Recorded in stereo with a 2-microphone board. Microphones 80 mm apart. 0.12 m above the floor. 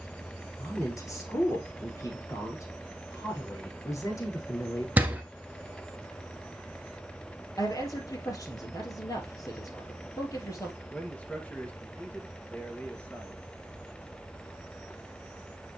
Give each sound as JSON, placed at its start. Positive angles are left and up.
{"t": 0.6, "sound": "a woman speaking", "side_deg": 40, "distance_m": 5.5}
{"t": 5.0, "sound": "a door slam", "side_deg": -20, "distance_m": 1.2}
{"t": 7.6, "sound": "a man speaking", "side_deg": 45, "distance_m": 3.0}
{"t": 10.9, "sound": "a man speaking", "side_deg": 20, "distance_m": 2.0}